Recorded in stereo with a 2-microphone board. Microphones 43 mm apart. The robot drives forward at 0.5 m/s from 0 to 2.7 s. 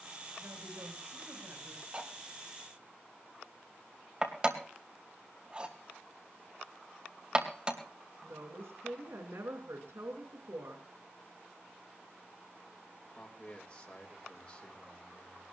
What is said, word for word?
Those kids had never heard tell of it before. Probably excited for the signal.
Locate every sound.
0.4 s a woman speaking: 85° right, 8.5 m; by 1.8 s 80° right, 8.5 m
1.9 s cutlery clinking: 25° right (ahead or behind), 2 m; by 7.8 s 20° right (ahead or behind), 2.5 m
8.2 s a woman speaking: 85° right, 3.5 m
13.2 s a man speaking: 30° left (ahead or behind), 4.5 m